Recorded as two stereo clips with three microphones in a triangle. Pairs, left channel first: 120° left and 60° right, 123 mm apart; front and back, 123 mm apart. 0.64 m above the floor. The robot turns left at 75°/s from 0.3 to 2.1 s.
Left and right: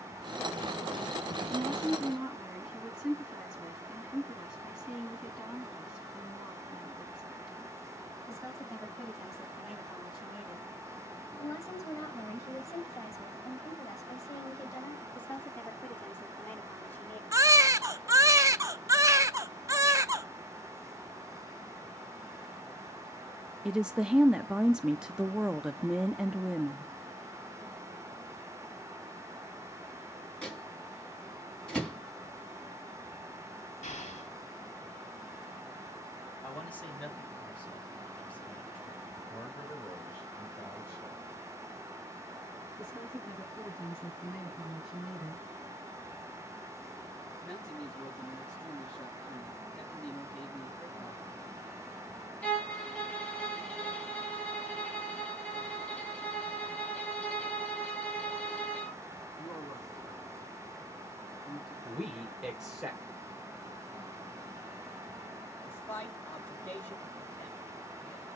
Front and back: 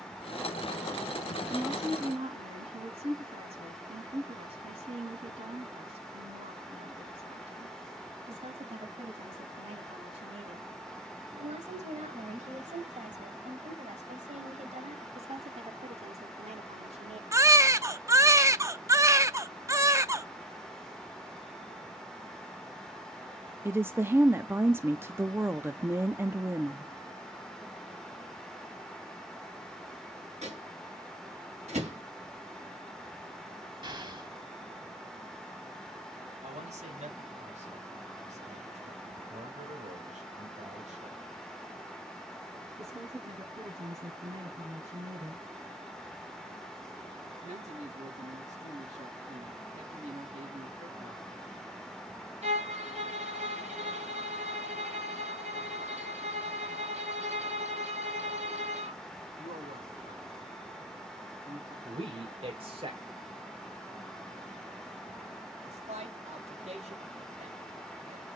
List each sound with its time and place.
1.4 s a woman speaking: 95° right, 6.5 m; by 7.8 s 145° right, 6.5 m
8.3 s a woman speaking: 150° right, 5.5 m
11.3 s a woman speaking: straight behind, 3 m
15.2 s a woman speaking: 170° right, 1.4 m
17.3 s a baby crying: 120° right, 0.5 m
23.6 s a woman speaking: 135° right, 0.5 m
30.4 s a microwave: 160° right, 4 m
33.8 s an explosion: 130° left, 1.6 m
36.4 s a man speaking: 165° right, 4.5 m
39.3 s a man speaking: 170° right, 4 m
42.8 s a woman speaking: 140° right, 5.5 m
47.4 s a man speaking: 160° right, 5 m
52.4 s a violin: 165° right, 2.5 m
59.4 s a man speaking: 150° right, 6.5 m
61.9 s a man speaking: 145° right, 2.5 m
65.7 s a man speaking: 170° right, 3 m